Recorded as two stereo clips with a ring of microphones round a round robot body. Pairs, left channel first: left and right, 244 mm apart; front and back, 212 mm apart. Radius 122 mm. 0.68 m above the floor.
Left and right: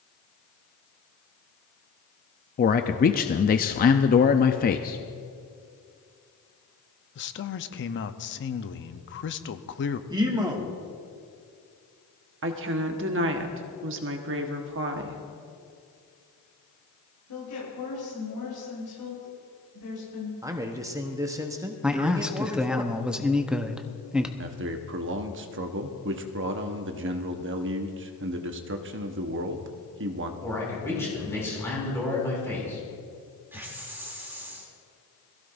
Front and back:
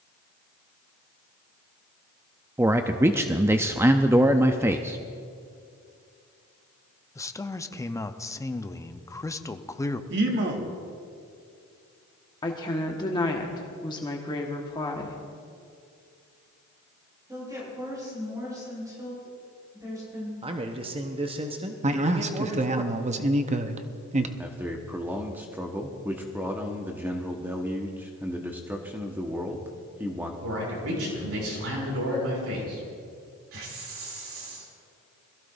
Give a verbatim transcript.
Before I could reach them, they slammed the door in my face. The stars came out singly and crystal clear. Emo! I cannot deny it, was my grave reply. They'll get worse and worse until there's been... I'm ready to sing this instant. I asked if the animal was any good. And after a prolonged struggle, which brought on the general deluge and the destruction of the world, he won. Before I could reach them, they slammed the door in my face.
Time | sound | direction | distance
2.6 | a man speaking | 110° left | 0.6 m
7.2 | a man speaking | 70° left | 0.7 m
10.1 | a man speaking | 160° right | 1.6 m
12.4 | a woman speaking | 70° right | 1.2 m
17.3 | a woman speaking | 105° left | 6.5 m
20.4 | a man speaking | 150° right | 0.8 m
21.8 | a man speaking | 175° right | 0.8 m
24.4 | a man speaking | 100° right | 1.0 m
30.4 | a man speaking | 170° left | 6 m
33.5 | a hiss | 170° right | 2.5 m